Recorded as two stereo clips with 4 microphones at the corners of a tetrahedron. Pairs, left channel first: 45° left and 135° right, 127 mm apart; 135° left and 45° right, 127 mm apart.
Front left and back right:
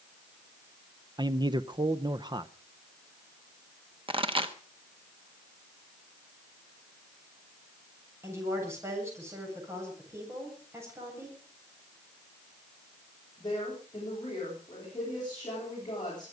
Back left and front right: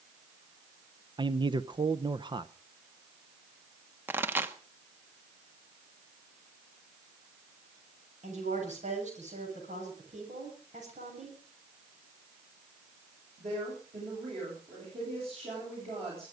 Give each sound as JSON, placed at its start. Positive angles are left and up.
{"t": 1.2, "sound": "a man speaking", "azimuth_deg": -90, "distance_m": 0.8}
{"t": 4.1, "sound": "a pop", "azimuth_deg": -115, "distance_m": 1.3}
{"t": 8.2, "sound": "a woman speaking", "azimuth_deg": -65, "distance_m": 7.5}
{"t": 13.4, "sound": "a woman speaking", "azimuth_deg": -10, "distance_m": 9.5}